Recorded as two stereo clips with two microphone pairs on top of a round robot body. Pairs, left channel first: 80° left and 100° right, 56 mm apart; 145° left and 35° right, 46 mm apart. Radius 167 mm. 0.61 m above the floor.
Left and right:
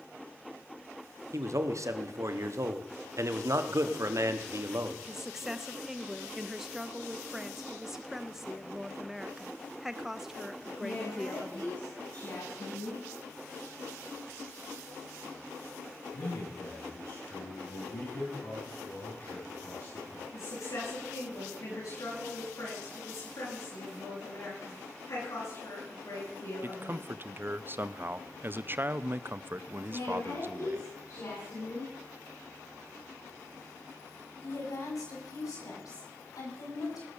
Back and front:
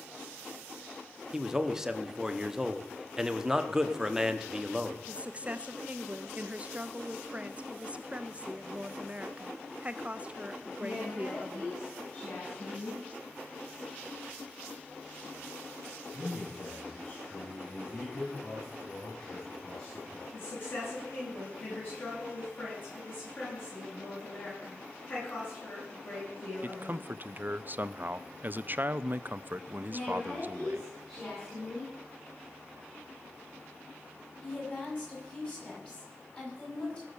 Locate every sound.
1.3 s a man speaking: 110° right, 1.3 m
5.1 s a woman speaking: 30° right, 1.1 m
10.8 s a woman speaking: 100° left, 6 m
16.1 s a man speaking: 75° left, 7.5 m
20.3 s a woman speaking: 95° left, 9 m
26.6 s a man speaking: 70° right, 0.7 m
29.9 s a woman speaking: 85° left, 6 m
34.4 s a woman speaking: 85° left, 6 m